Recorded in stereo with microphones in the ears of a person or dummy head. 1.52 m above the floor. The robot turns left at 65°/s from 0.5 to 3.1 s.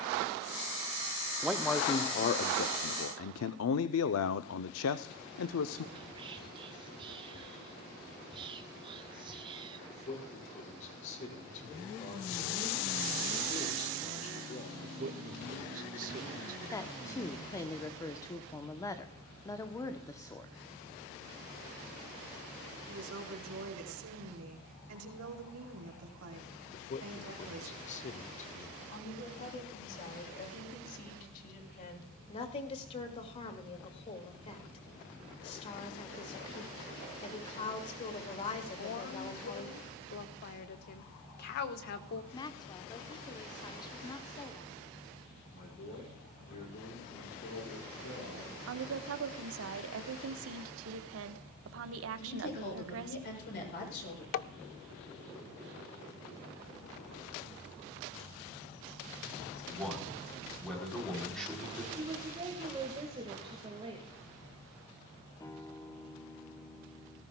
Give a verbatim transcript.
White markings are objectionable and can only be allowed on the chest and to a small foot includes sitting too far foot includes sitting too far. That too plainly refers to a formal letter, not a word of the sort. He is overjoyed at seeing me and to know the meaning of the fight. The foot includes sitting too far. On the Republican side, everything seemed to depend. Nothing disturbed the harmony of the whole effect. The stars had disappeared. Heavy clouds filled the horizon with their melancholy blood fired at him. Cows have both. Maxwell, though equally astonished, would not say that. My boy, we are going to control your thread. On the Republican side, everything seemed to depend upon the action of the progressive Antoinette by the shoulder. One, whether the woman should be the... He was a regular visitor to the lake.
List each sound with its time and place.
1.4 s a man speaking: 170° right, 0.6 m; by 5.8 s 80° left, 0.6 m
6.0 s whispering: 25° right (ahead or behind), 1.6 m
9.9 s a man speaking: 40° left (ahead or behind), 4.5 m
14.8 s a man speaking: 50° right (ahead or behind), 1.0 m
16.7 s a woman speaking: 15° left (ahead or behind), 0.8 m
22.9 s a woman speaking: 85° right, 3 m
26.7 s a man speaking: 40° left (ahead or behind), 0.6 m
28.9 s a woman speaking: 45° left (ahead or behind), 3 m
32.3 s a woman speaking: 35° left (ahead or behind), 2.0 m
38.8 s a woman speaking: 55° left (ahead or behind), 1.2 m
42.3 s a woman speaking: 25° left (ahead or behind), 0.8 m
45.5 s a man speaking: 45° left (ahead or behind), 5 m
48.7 s a woman speaking: 70° right (ahead or behind), 1.1 m
52.2 s a woman speaking: 60° left (ahead or behind), 6 m
54.3 s tapping: 45° left (ahead or behind), 0.5 m
59.7 s a man speaking: 5° left (ahead or behind), 3.5 m
62.0 s a woman speaking: 25° right (ahead or behind), 1.6 m
65.4 s a guitar: 20° left (ahead or behind), 0.9 m